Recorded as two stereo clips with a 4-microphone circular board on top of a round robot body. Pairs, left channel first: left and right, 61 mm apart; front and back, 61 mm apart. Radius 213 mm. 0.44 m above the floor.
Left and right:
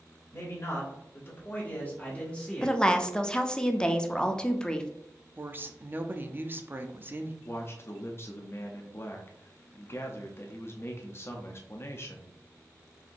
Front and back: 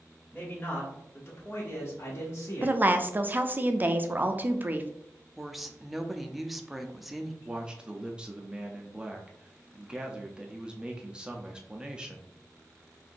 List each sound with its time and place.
0.3 s a man speaking: 65° left, 2 m; by 2.8 s 10° left, 1.5 m
2.6 s a woman speaking: 155° left, 0.7 m
5.4 s a woman speaking: 95° right, 0.8 m
7.4 s a man speaking: 110° left, 0.9 m